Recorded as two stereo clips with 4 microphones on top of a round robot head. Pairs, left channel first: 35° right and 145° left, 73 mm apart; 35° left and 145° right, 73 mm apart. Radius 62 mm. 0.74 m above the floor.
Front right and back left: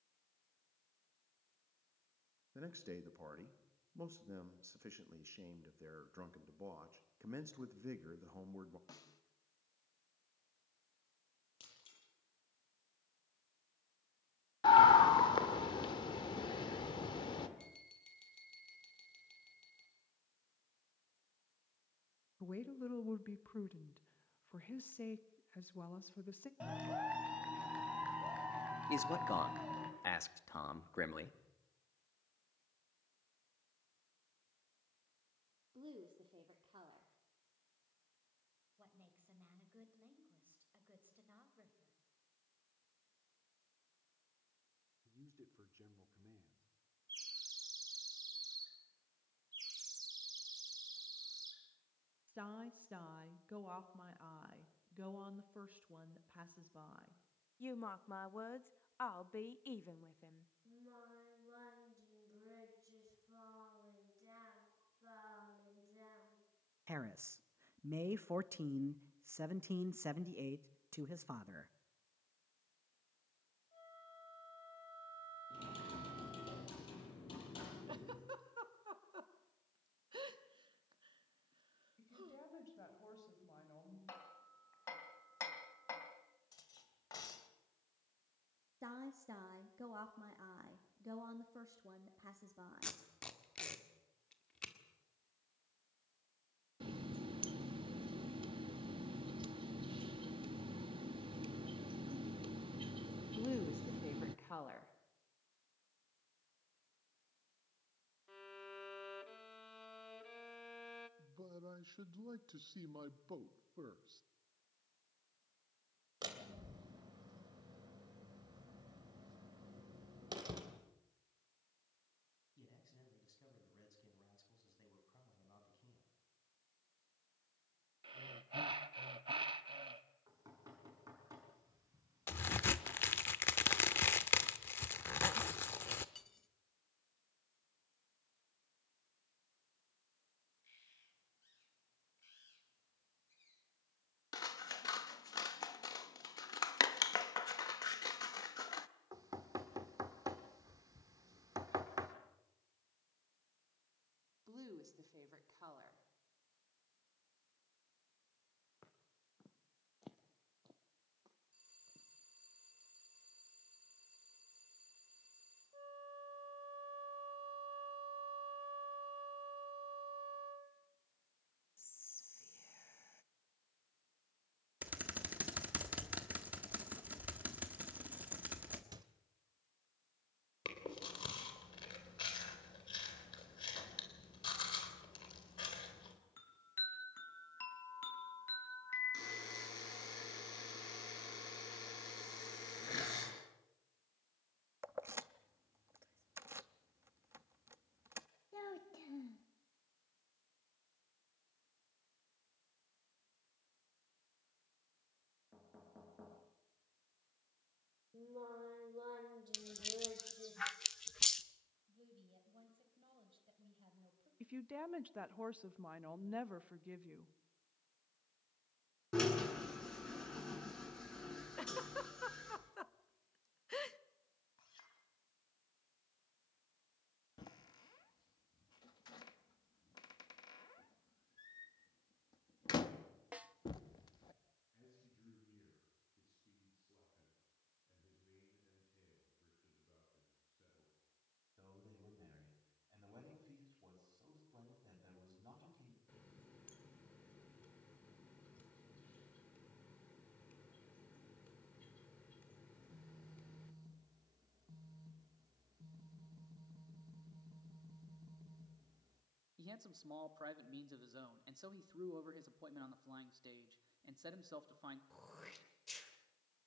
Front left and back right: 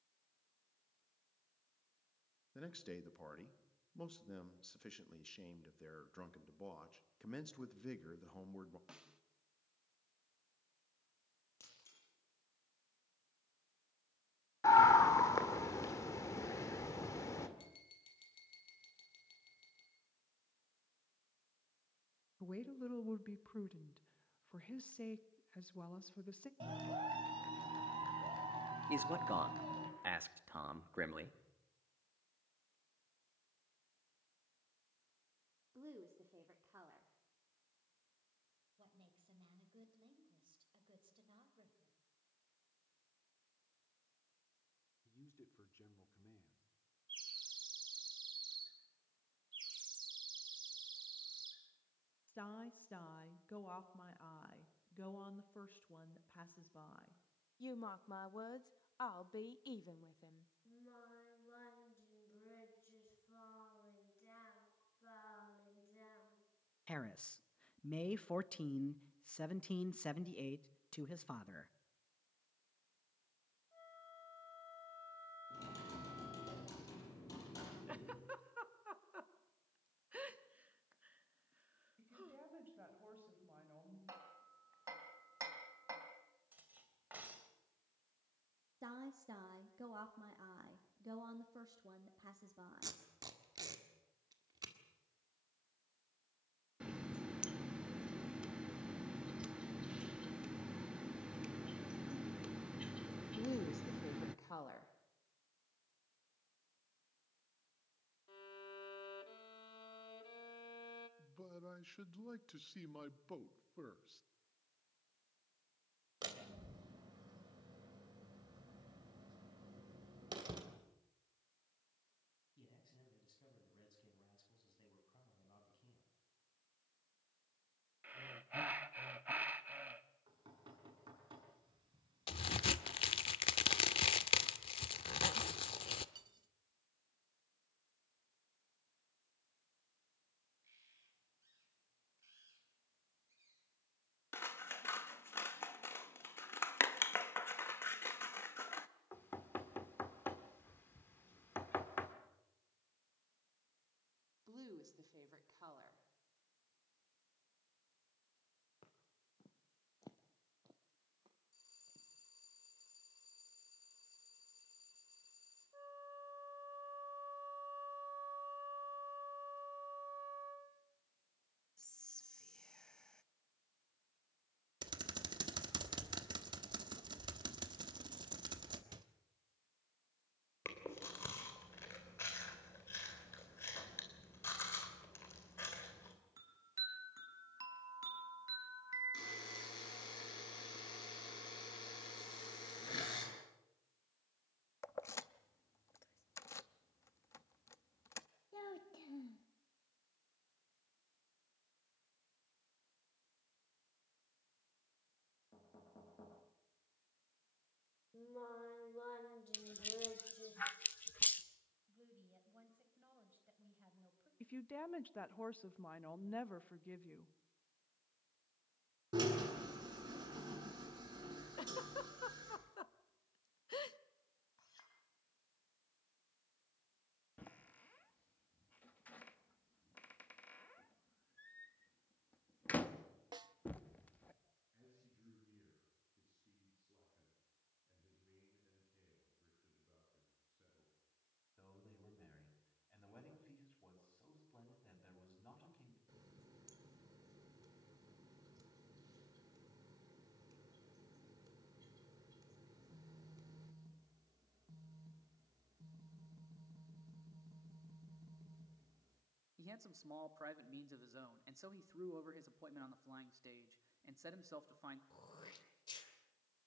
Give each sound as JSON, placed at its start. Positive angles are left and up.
{"t": 2.5, "sound": "a man speaking", "azimuth_deg": 115, "distance_m": 1.2}
{"t": 8.9, "sound": "a snare drum", "azimuth_deg": -65, "distance_m": 1.6}
{"t": 11.6, "sound": "breaking glass", "azimuth_deg": -20, "distance_m": 9.5}
{"t": 14.6, "sound": "a scream", "azimuth_deg": -15, "distance_m": 2.5}
{"t": 17.6, "sound": "tapping", "azimuth_deg": 45, "distance_m": 4.5}
{"t": 22.4, "sound": "a woman speaking", "azimuth_deg": -10, "distance_m": 1.0}
{"t": 26.6, "sound": "a clap", "azimuth_deg": -140, "distance_m": 4.0}
{"t": 28.9, "sound": "a man speaking", "azimuth_deg": -85, "distance_m": 1.1}
{"t": 35.7, "sound": "a woman speaking", "azimuth_deg": 160, "distance_m": 1.7}
{"t": 38.8, "sound": "a woman speaking", "azimuth_deg": -145, "distance_m": 3.5}
{"t": 45.0, "sound": "a man speaking", "azimuth_deg": 90, "distance_m": 1.6}
{"t": 47.1, "sound": "a bird", "azimuth_deg": -170, "distance_m": 3.5}
{"t": 52.3, "sound": "a woman speaking", "azimuth_deg": 85, "distance_m": 1.3}
{"t": 57.6, "sound": "a woman speaking", "azimuth_deg": 25, "distance_m": 0.8}
{"t": 60.6, "sound": "singing", "azimuth_deg": 95, "distance_m": 6.0}
{"t": 66.9, "sound": "a man speaking", "azimuth_deg": 105, "distance_m": 0.5}
{"t": 73.7, "sound": "a flute", "azimuth_deg": -30, "distance_m": 7.5}
{"t": 75.5, "sound": "typing on a keyboard", "azimuth_deg": -10, "distance_m": 7.5}
{"t": 77.9, "sound": "a giggle", "azimuth_deg": 145, "distance_m": 1.0}
{"t": 82.0, "sound": "a woman speaking", "azimuth_deg": -80, "distance_m": 5.5}
{"t": 84.1, "sound": "hammering", "azimuth_deg": -90, "distance_m": 3.0}
{"t": 86.5, "sound": "cutlery clinking", "azimuth_deg": -75, "distance_m": 2.5}
{"t": 88.8, "sound": "a woman speaking", "azimuth_deg": -175, "distance_m": 1.6}
{"t": 92.8, "sound": "tape being pulled", "azimuth_deg": -110, "distance_m": 2.0}
{"t": 96.8, "sound": "a running tap", "azimuth_deg": 135, "distance_m": 0.6}
{"t": 103.3, "sound": "a woman speaking", "azimuth_deg": 20, "distance_m": 1.3}
{"t": 108.3, "sound": "a violin", "azimuth_deg": 50, "distance_m": 1.0}
{"t": 111.2, "sound": "a man speaking", "azimuth_deg": 125, "distance_m": 0.9}
{"t": 116.2, "sound": "a door slam", "azimuth_deg": 180, "distance_m": 2.5}
{"t": 122.6, "sound": "a man speaking", "azimuth_deg": 10, "distance_m": 5.5}
{"t": 128.0, "sound": "breathing", "azimuth_deg": 145, "distance_m": 0.9}
{"t": 130.3, "sound": "knocking", "azimuth_deg": -165, "distance_m": 5.5}
{"t": 132.3, "sound": "a crack", "azimuth_deg": 30, "distance_m": 0.6}
{"t": 136.2, "sound": "cutlery clinking", "azimuth_deg": -120, "distance_m": 0.9}
{"t": 140.6, "sound": "a bird", "azimuth_deg": -90, "distance_m": 5.5}
{"t": 144.3, "sound": "scissors", "azimuth_deg": -15, "distance_m": 0.9}
{"t": 149.1, "sound": "knocking", "azimuth_deg": 100, "distance_m": 1.2}
{"t": 154.5, "sound": "a woman speaking", "azimuth_deg": 180, "distance_m": 2.0}
{"t": 158.8, "sound": "footsteps", "azimuth_deg": 30, "distance_m": 1.9}
{"t": 161.5, "sound": "a bell", "azimuth_deg": 70, "distance_m": 3.0}
{"t": 165.7, "sound": "a flute", "azimuth_deg": 155, "distance_m": 2.0}
{"t": 171.8, "sound": "whispering", "azimuth_deg": -35, "distance_m": 0.7}
{"t": 174.8, "sound": "typing on a keyboard", "azimuth_deg": -145, "distance_m": 1.6}
{"t": 178.9, "sound": "a squeak", "azimuth_deg": -175, "distance_m": 0.7}
{"t": 180.7, "sound": "chewing", "azimuth_deg": -25, "distance_m": 3.5}
{"t": 186.4, "sound": "a chime", "azimuth_deg": -95, "distance_m": 3.0}
{"t": 189.1, "sound": "a buzzer", "azimuth_deg": 5, "distance_m": 8.5}
{"t": 194.8, "sound": "keys jangling", "azimuth_deg": 90, "distance_m": 0.6}
{"t": 198.5, "sound": "a child speaking", "azimuth_deg": 10, "distance_m": 0.9}
{"t": 205.5, "sound": "knocking", "azimuth_deg": 65, "distance_m": 8.0}
{"t": 208.1, "sound": "singing", "azimuth_deg": 105, "distance_m": 4.5}
{"t": 209.5, "sound": "a rattle", "azimuth_deg": 40, "distance_m": 1.1}
{"t": 211.9, "sound": "a woman speaking", "azimuth_deg": 145, "distance_m": 4.0}
{"t": 214.4, "sound": "a woman speaking", "azimuth_deg": 85, "distance_m": 0.8}
{"t": 219.1, "sound": "a drill", "azimuth_deg": -115, "distance_m": 8.5}
{"t": 221.6, "sound": "a giggle", "azimuth_deg": 50, "distance_m": 0.5}
{"t": 224.6, "sound": "a clink", "azimuth_deg": -5, "distance_m": 3.0}
{"t": 227.4, "sound": "a door slam", "azimuth_deg": -35, "distance_m": 1.1}
{"t": 233.3, "sound": "a snare drum", "azimuth_deg": -140, "distance_m": 0.6}
{"t": 234.7, "sound": "a man speaking", "azimuth_deg": -75, "distance_m": 10.0}
{"t": 241.6, "sound": "a man speaking", "azimuth_deg": 100, "distance_m": 5.5}
{"t": 246.1, "sound": "a running tap", "azimuth_deg": -105, "distance_m": 2.0}
{"t": 252.7, "sound": "a phone buzzing", "azimuth_deg": 180, "distance_m": 2.5}
{"t": 259.6, "sound": "a man speaking", "azimuth_deg": 170, "distance_m": 1.3}
{"t": 265.1, "sound": "throat clearing", "azimuth_deg": 55, "distance_m": 3.0}